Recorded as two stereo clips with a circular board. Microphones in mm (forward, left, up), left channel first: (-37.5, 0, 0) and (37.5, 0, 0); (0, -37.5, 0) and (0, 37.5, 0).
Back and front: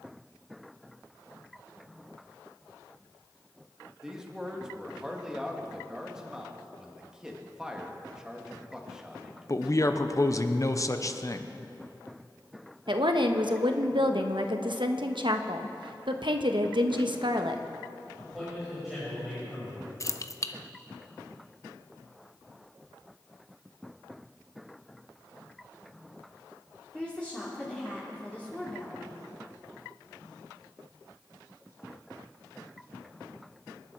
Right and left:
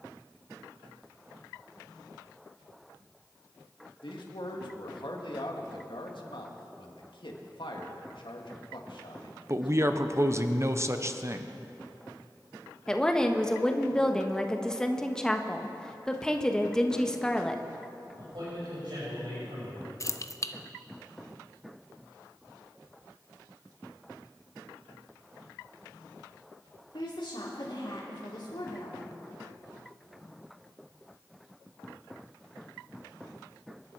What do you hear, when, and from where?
4.0 s a man speaking: 80° right, 2 m
9.5 s a man speaking: 140° left, 0.8 m
12.9 s a woman speaking: 10° right, 1.2 m
18.2 s a man speaking: 85° left, 6 m
20.0 s keys jangling: 135° right, 0.7 m
26.9 s a woman speaking: 105° right, 3 m